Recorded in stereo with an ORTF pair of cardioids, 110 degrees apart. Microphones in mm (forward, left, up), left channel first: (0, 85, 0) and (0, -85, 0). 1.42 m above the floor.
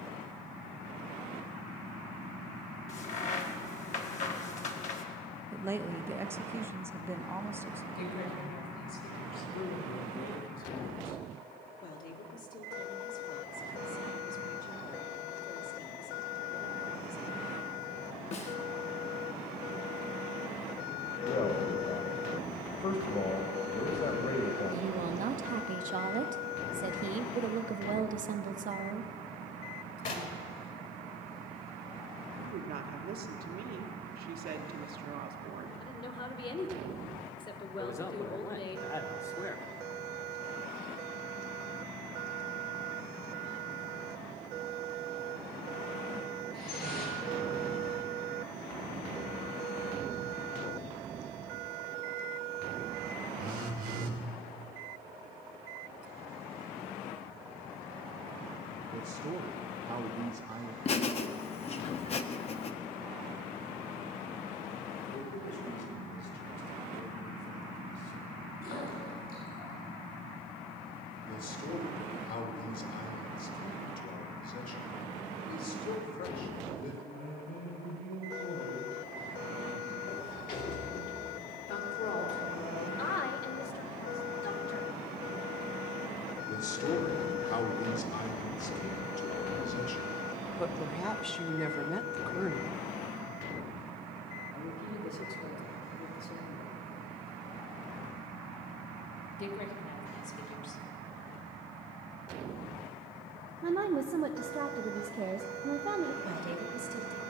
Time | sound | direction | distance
2.9 | a crack | 45° left | 1.5 m
5.5 | a woman speaking | 15° right | 0.6 m
8.0 | a woman speaking | 65° left | 5.5 m
9.5 | a man speaking | 60° left | 1.3 m
11.8 | a woman speaking | 55° left | 1.8 m
18.3 | a snare drum | 45° left | 1.5 m
21.2 | a man speaking | 40° left | 1.8 m
24.7 | a woman speaking | 50° right | 1.0 m
30.0 | knocking | 55° left | 2.5 m
32.4 | a woman speaking | 65° right | 1.3 m
35.8 | a woman speaking | 30° left | 1.4 m
37.8 | a man speaking | 20° left | 1.2 m
46.5 | dripping | 70° left | 7 m
53.4 | a phone buzzing | 65° right | 1.7 m
58.9 | a man speaking | 25° right | 0.7 m
60.9 | laughter | 40° left | 1.2 m
65.1 | a man speaking | 70° left | 4 m
68.6 | a splash | 70° left | 6 m
71.3 | a man speaking | 55° left | 2.5 m
77.1 | a man speaking | 65° left | 6.5 m
80.1 | a sliding door | 60° left | 2 m
81.7 | a woman speaking | 70° left | 3 m
83.0 | a woman speaking | 70° left | 1.4 m
86.5 | a man speaking | 50° left | 1.7 m
90.6 | a woman speaking | 5° left | 0.8 m
94.5 | a man speaking | 65° left | 2.5 m
99.4 | a woman speaking | 45° left | 1.9 m
103.6 | a woman speaking | 30° right | 0.6 m
106.2 | a woman speaking | 65° right | 1.8 m